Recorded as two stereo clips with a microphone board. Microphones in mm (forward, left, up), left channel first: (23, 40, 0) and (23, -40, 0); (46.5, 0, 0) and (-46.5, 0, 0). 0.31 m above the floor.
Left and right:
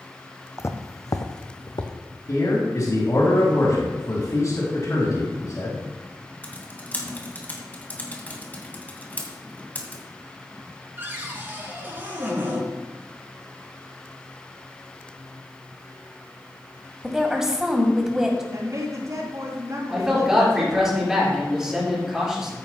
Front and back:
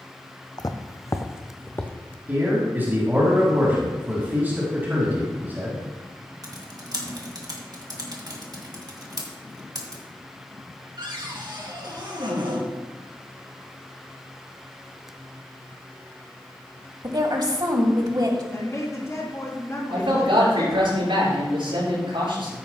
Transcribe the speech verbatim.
Here is the order of worship for the Feast of Paternity, he said. But there are some with wit. And made the dead boy remember. I felt Godfrey press me back and descended cautiously.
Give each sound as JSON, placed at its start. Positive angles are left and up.
{"t": 0.6, "sound": "footsteps", "azimuth_deg": 40, "distance_m": 1.0}
{"t": 2.3, "sound": "a man speaking", "azimuth_deg": 115, "distance_m": 3.0}
{"t": 6.4, "sound": "typing on a keyboard", "azimuth_deg": 155, "distance_m": 2.0}
{"t": 11.0, "sound": "a cupboard door", "azimuth_deg": -150, "distance_m": 3.0}
{"t": 17.0, "sound": "a woman speaking", "azimuth_deg": -170, "distance_m": 2.0}
{"t": 18.5, "sound": "a woman speaking", "azimuth_deg": -50, "distance_m": 3.0}
{"t": 19.9, "sound": "a man speaking", "azimuth_deg": -170, "distance_m": 5.5}